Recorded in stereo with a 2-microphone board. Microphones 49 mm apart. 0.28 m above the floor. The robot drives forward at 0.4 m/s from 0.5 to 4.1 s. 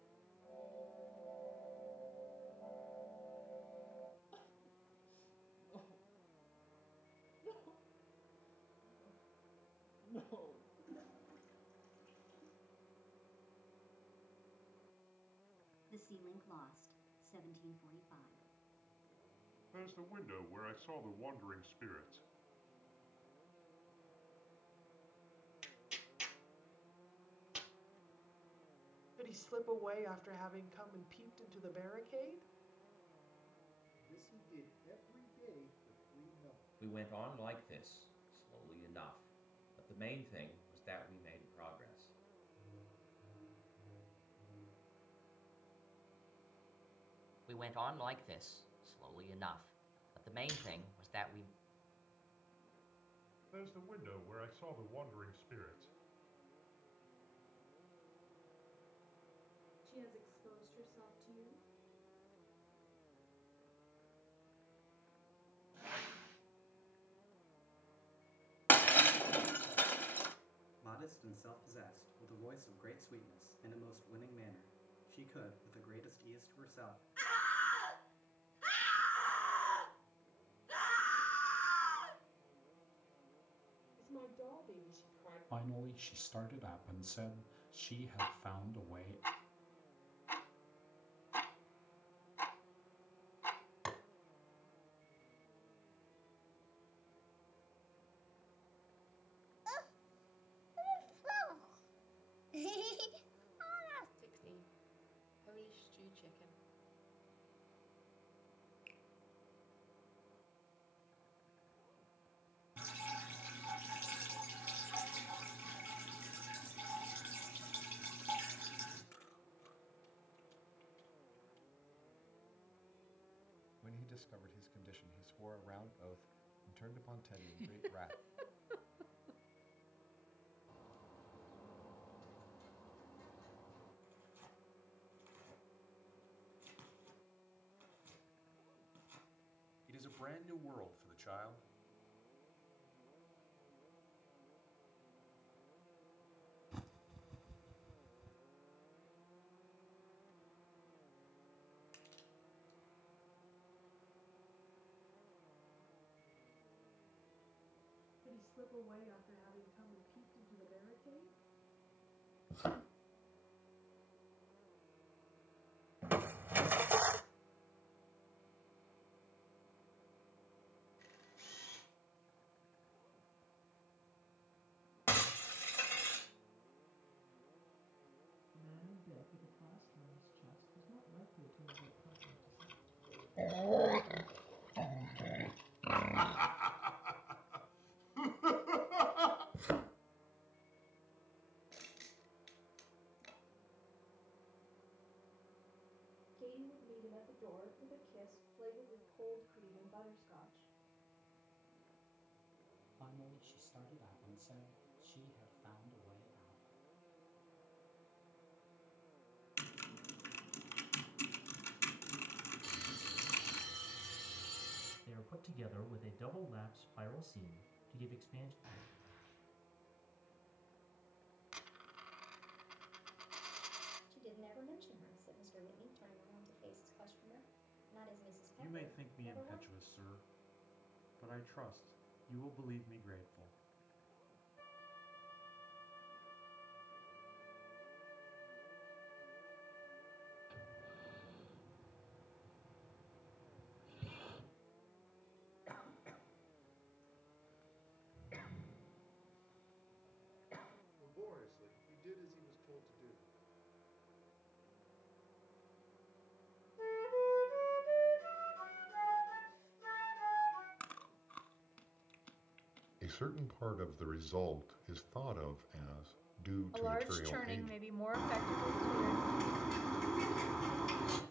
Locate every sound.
4.3 s crying: 30° left (ahead or behind), 4.5 m
10.8 s a toilet flushing: 25° left (ahead or behind), 4 m
15.9 s a woman speaking: 65° left (ahead or behind), 2.5 m
19.7 s a man speaking: 30° left (ahead or behind), 1.6 m
25.6 s tearing paper: 15° right (ahead or behind), 2.0 m
29.2 s a woman speaking: 5° right (ahead or behind), 1.4 m
34.0 s a man speaking: 70° left (ahead or behind), 4 m
36.8 s a man speaking: 50° left (ahead or behind), 4 m
42.5 s a whoosh: 15° right (ahead or behind), 7 m
47.5 s a man speaking: 15° right (ahead or behind), 1.4 m
50.5 s a splash: 15° left (ahead or behind), 2.5 m
53.5 s a man speaking: 15° right (ahead or behind), 1.4 m
59.9 s a woman speaking: 10° right (ahead or behind), 3.5 m
65.7 s a whoosh: 25° right (ahead or behind), 7.5 m
68.7 s breaking glass: 40° left (ahead or behind), 0.9 m
70.8 s a man speaking: 70° left (ahead or behind), 4 m
77.2 s a scream: 35° left (ahead or behind), 3.5 m
84.0 s a woman speaking: 60° left (ahead or behind), 5 m
85.5 s a man speaking: 15° left (ahead or behind), 1.8 m
88.2 s ticking: 55° left (ahead or behind), 1.0 m
93.8 s tapping: 5° left (ahead or behind), 1.1 m
99.7 s a child speaking: 15° right (ahead or behind), 0.7 m
104.2 s a woman speaking: 20° left (ahead or behind), 1.5 m
108.9 s a finger snap: 20° left (ahead or behind), 1.9 m
112.8 s dripping: 30° right (ahead or behind), 7 m
119.1 s chewing: 75° left (ahead or behind), 5 m
123.8 s a man speaking: 15° left (ahead or behind), 1.3 m
127.3 s a giggle: 25° right (ahead or behind), 0.8 m
130.7 s a bird: 55° left (ahead or behind), 3.5 m
134.0 s tearing paper: 30° right (ahead or behind), 6.5 m
139.9 s a man speaking: 10° left (ahead or behind), 1.4 m
146.7 s a bird: centre (ahead or behind), 0.7 m
151.9 s crushing: 70° left (ahead or behind), 3 m
158.2 s a woman speaking: 15° left (ahead or behind), 2.5 m
162.5 s a thud: 45° left (ahead or behind), 3 m
166.0 s crushing: 45° right (ahead or behind), 0.6 m
171.0 s a camera shutter: 65° left (ahead or behind), 4 m
175.1 s breaking glass: 60° left (ahead or behind), 4.5 m
178.5 s a woman speaking: 35° right (ahead or behind), 2.5 m
181.7 s chewing: 30° left (ahead or behind), 0.9 m
185.9 s laughter: 55° left (ahead or behind), 3 m
189.5 s a thud: 20° right (ahead or behind), 2 m
191.7 s crushing: 5° left (ahead or behind), 3 m
196.4 s a woman speaking: 10° right (ahead or behind), 8 m
203.0 s a man speaking: 20° right (ahead or behind), 8 m
209.6 s typing on a keyboard: 60° left (ahead or behind), 1.3 m
212.6 s a bell: 10° right (ahead or behind), 5 m
215.1 s a man speaking: 40° left (ahead or behind), 2 m
218.6 s an explosion: 25° right (ahead or behind), 8.5 m
221.5 s a dropped coin: 15° right (ahead or behind), 1.1 m
224.1 s a woman speaking: 10° right (ahead or behind), 8 m
228.6 s a man speaking: 50° left (ahead or behind), 1.4 m
234.6 s a flute: 50° left (ahead or behind), 2.5 m
240.5 s breathing: 10° right (ahead or behind), 1.7 m
245.7 s a cough: 30° left (ahead or behind), 1.1 m
251.0 s a man speaking: 5° right (ahead or behind), 4 m
256.8 s a flute: 80° left, 4.5 m
260.8 s chewing: 30° left (ahead or behind), 1.0 m
263.0 s a man speaking: 15° right (ahead or behind), 1.0 m
266.7 s a woman speaking: 15° left (ahead or behind), 1.0 m
268.1 s a bird: 15° left (ahead or behind), 2.5 m